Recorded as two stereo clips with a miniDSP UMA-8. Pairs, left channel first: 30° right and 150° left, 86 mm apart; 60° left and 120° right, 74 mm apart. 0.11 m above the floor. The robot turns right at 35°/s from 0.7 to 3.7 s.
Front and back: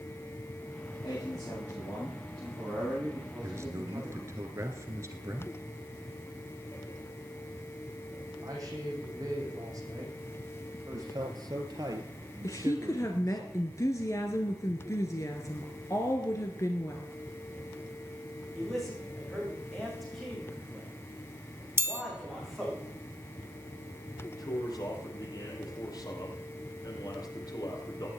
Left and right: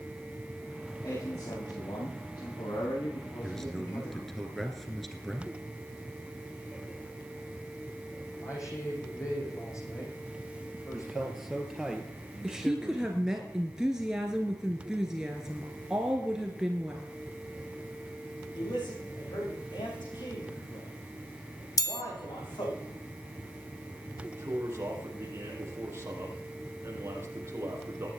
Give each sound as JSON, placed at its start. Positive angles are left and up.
{"t": 1.0, "sound": "a man speaking", "azimuth_deg": 0, "distance_m": 9.0}
{"t": 3.4, "sound": "a man speaking", "azimuth_deg": 135, "distance_m": 1.8}
{"t": 8.4, "sound": "a man speaking", "azimuth_deg": 105, "distance_m": 6.0}
{"t": 10.9, "sound": "a man speaking", "azimuth_deg": 155, "distance_m": 2.0}
{"t": 12.4, "sound": "a woman speaking", "azimuth_deg": -45, "distance_m": 1.3}
{"t": 18.6, "sound": "a man speaking", "azimuth_deg": 60, "distance_m": 6.5}
{"t": 21.8, "sound": "a chime", "azimuth_deg": 90, "distance_m": 0.6}
{"t": 24.4, "sound": "a man speaking", "azimuth_deg": -70, "distance_m": 3.5}